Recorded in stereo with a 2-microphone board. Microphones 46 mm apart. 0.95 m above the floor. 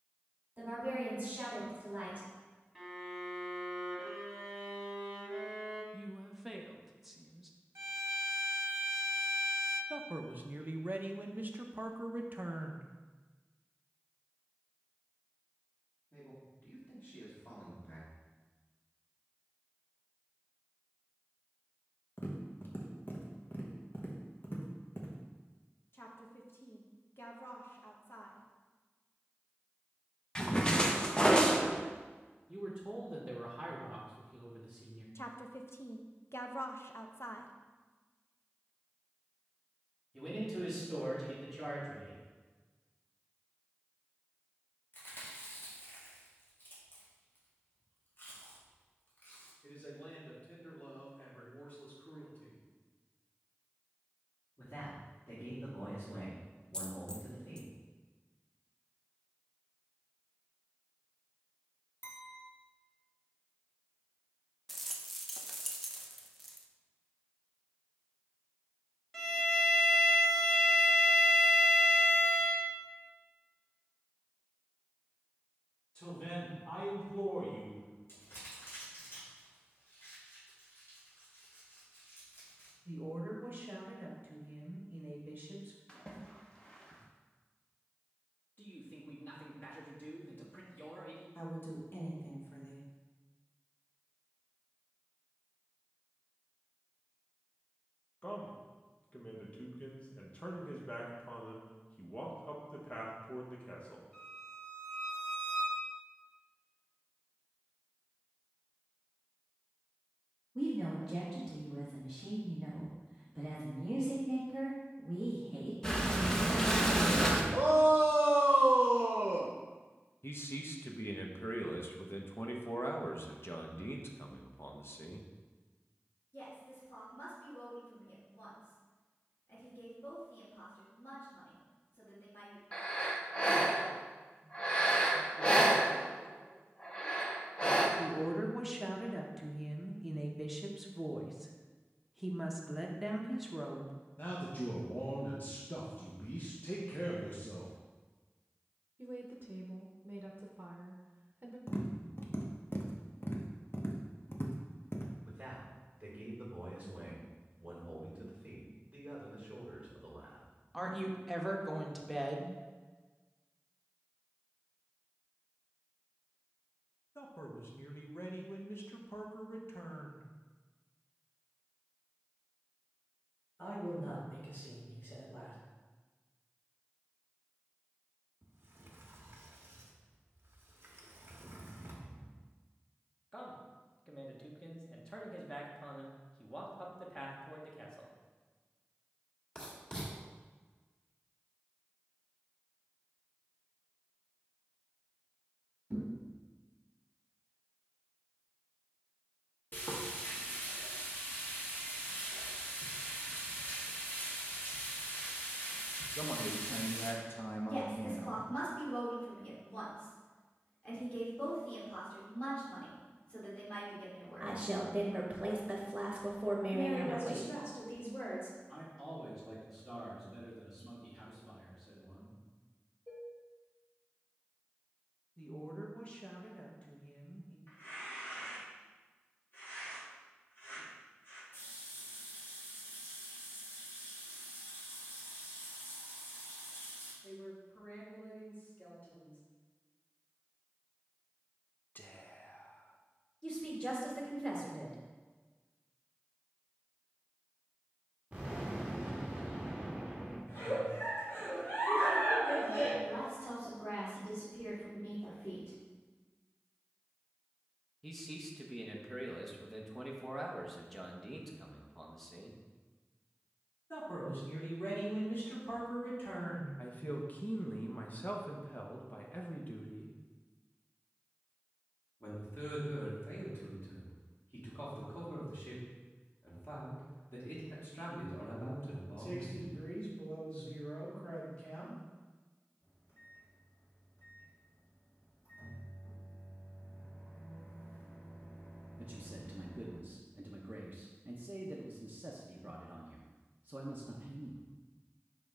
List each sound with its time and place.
0.6 s a woman speaking: 35° right (ahead or behind), 3 m
2.8 s a violin: centre (ahead or behind), 1.1 m
5.9 s a woman speaking: 5° right (ahead or behind), 0.7 m
7.8 s a violin: 85° right, 0.8 m
9.9 s a man speaking: 40° right (ahead or behind), 0.6 m
16.1 s a man speaking: 60° left (ahead or behind), 1.8 m
22.2 s tapping: 50° left (ahead or behind), 1.0 m
25.9 s a woman speaking: 60° left (ahead or behind), 1.0 m
30.4 s a splash: 20° left (ahead or behind), 0.6 m
32.5 s a man speaking: 10° right (ahead or behind), 0.8 m
35.1 s a woman speaking: 70° left (ahead or behind), 0.5 m
40.1 s a man speaking: centre (ahead or behind), 2 m
44.9 s chewing: 50° left (ahead or behind), 1.5 m
49.6 s a man speaking: 40° left (ahead or behind), 2.0 m
54.6 s a man speaking: 70° left (ahead or behind), 2 m
56.7 s a dropped coin: 20° left (ahead or behind), 0.5 m
62.0 s a clink: 85° left, 1.3 m
64.7 s a rattle: centre (ahead or behind), 0.5 m
69.1 s a violin: 5° left (ahead or behind), 1.1 m
76.0 s a man speaking: 25° left (ahead or behind), 3 m
78.1 s crumpling: 65° left (ahead or behind), 2.5 m
82.8 s a woman speaking: 45° right (ahead or behind), 1.4 m
85.9 s a splash: 25° left (ahead or behind), 1.1 m
88.6 s a man speaking: 40° left (ahead or behind), 1.6 m
91.3 s a woman speaking: 60° left (ahead or behind), 1.3 m
98.2 s a man speaking: 30° left (ahead or behind), 0.9 m
104.1 s a violin: 15° left (ahead or behind), 1.8 m
110.5 s a woman speaking: 5° right (ahead or behind), 1.3 m
115.8 s breathing: 15° left (ahead or behind), 0.8 m
117.5 s a shout: 50° right (ahead or behind), 0.7 m
120.2 s a man speaking: 60° left (ahead or behind), 0.6 m
126.3 s a woman speaking: 70° left (ahead or behind), 1.9 m
132.7 s breathing: 20° left (ahead or behind), 0.7 m
138.0 s a woman speaking: 5° right (ahead or behind), 0.7 m
144.2 s a man speaking: 45° left (ahead or behind), 0.8 m
149.0 s a woman speaking: 45° right (ahead or behind), 0.8 m
151.7 s tapping: 60° left (ahead or behind), 0.7 m
155.2 s a man speaking: 20° right (ahead or behind), 3 m
160.7 s a woman speaking: centre (ahead or behind), 0.8 m
167.2 s a man speaking: 65° left (ahead or behind), 0.9 m
173.6 s a man speaking: 50° left (ahead or behind), 2.5 m
178.4 s a sliding door: 60° right (ahead or behind), 0.8 m
183.3 s a man speaking: 20° left (ahead or behind), 1.0 m
189.6 s writing: 20° left (ahead or behind), 1.5 m
195.9 s a thud: 35° right (ahead or behind), 3 m
199.7 s frying: 45° left (ahead or behind), 1.3 m
206.1 s a man speaking: 65° left (ahead or behind), 1.0 m
207.7 s a woman speaking: 30° left (ahead or behind), 2.5 m
214.4 s a woman speaking: 20° right (ahead or behind), 0.8 m
216.7 s a woman speaking: 65° left (ahead or behind), 2 m
218.7 s a man speaking: centre (ahead or behind), 3 m
223.1 s dishes clattering: 55° left (ahead or behind), 1.6 m
225.4 s a woman speaking: 30° left (ahead or behind), 1.1 m
227.7 s tearing paper: 50° left (ahead or behind), 2 m
231.5 s a running tap: 60° left (ahead or behind), 2.5 m
237.2 s a woman speaking: 40° left (ahead or behind), 1.9 m
241.9 s whispering: 45° left (ahead or behind), 0.7 m
243.4 s a woman speaking: 25° left (ahead or behind), 1.8 m
248.3 s an explosion: 25° right (ahead or behind), 1.8 m
250.5 s a giggle: 65° left (ahead or behind), 2.5 m
253.0 s a woman speaking: 75° left (ahead or behind), 1.7 m
258.0 s a man speaking: 5° left (ahead or behind), 0.9 m
263.9 s a man speaking: 60° left (ahead or behind), 2.5 m
266.8 s a man speaking: 40° left (ahead or behind), 0.8 m
272.2 s a man speaking: 65° left (ahead or behind), 2 m
279.2 s a man speaking: 30° left (ahead or behind), 2 m
282.8 s a microwave: 75° left (ahead or behind), 1.6 m
289.0 s a man speaking: 35° right (ahead or behind), 0.6 m